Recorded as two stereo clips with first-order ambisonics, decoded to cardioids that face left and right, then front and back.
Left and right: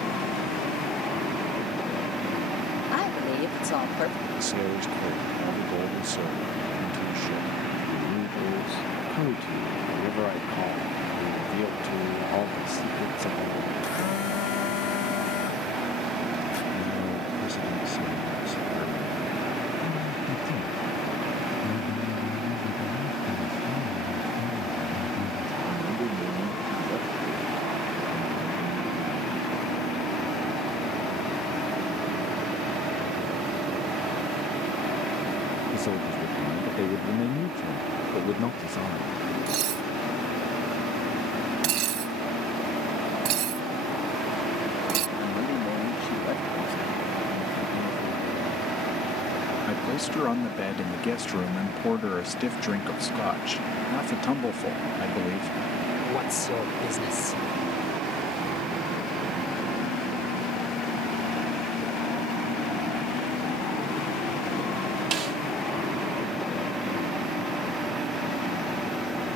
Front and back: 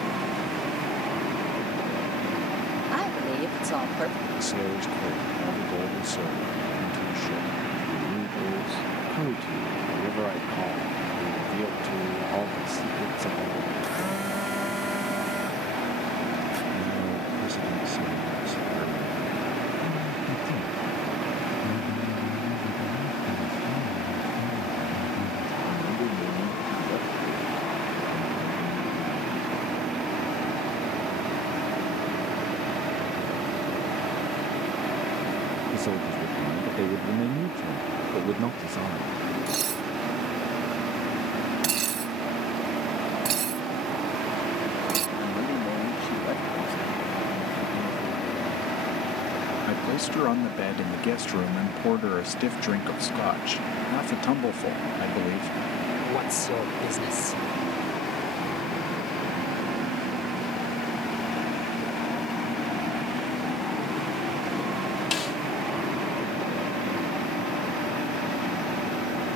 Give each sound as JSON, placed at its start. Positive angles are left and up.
{"t": 2.9, "sound": "a woman speaking", "azimuth_deg": 100}
{"t": 4.4, "sound": "a man speaking", "azimuth_deg": -75}
{"t": 7.9, "sound": "a man speaking", "azimuth_deg": 100}
{"t": 13.8, "sound": "a phone buzzing", "azimuth_deg": 100}
{"t": 16.7, "sound": "a man speaking", "azimuth_deg": 145}
{"t": 19.8, "sound": "a man speaking", "azimuth_deg": 35}
{"t": 25.6, "sound": "a man speaking", "azimuth_deg": -25}
{"t": 35.7, "sound": "a man speaking", "azimuth_deg": 135}
{"t": 39.5, "sound": "dishes clattering", "azimuth_deg": -125}
{"t": 45.2, "sound": "a man speaking", "azimuth_deg": 50}
{"t": 49.7, "sound": "a man speaking", "azimuth_deg": 15}
{"t": 56.0, "sound": "a man speaking", "azimuth_deg": 30}
{"t": 65.1, "sound": "a snare drum", "azimuth_deg": -50}